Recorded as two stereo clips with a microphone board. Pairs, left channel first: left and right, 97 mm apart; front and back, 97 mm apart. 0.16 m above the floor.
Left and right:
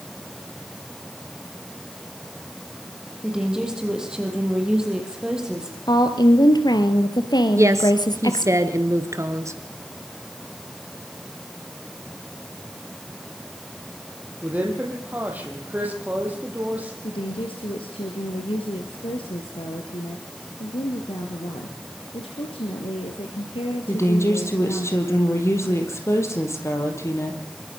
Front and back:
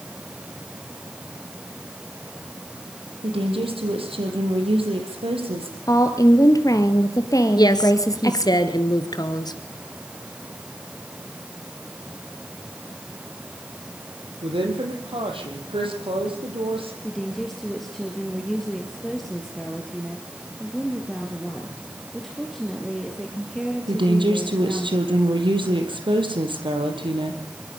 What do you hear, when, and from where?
3.2 s a woman speaking: 175° right, 5.5 m
5.9 s a woman speaking: 50° left, 3 m
7.6 s a woman speaking: 35° right, 2.5 m
14.4 s a woman speaking: 165° right, 6 m
17.0 s a woman speaking: 85° left, 3.5 m
23.9 s a woman speaking: 150° left, 4.5 m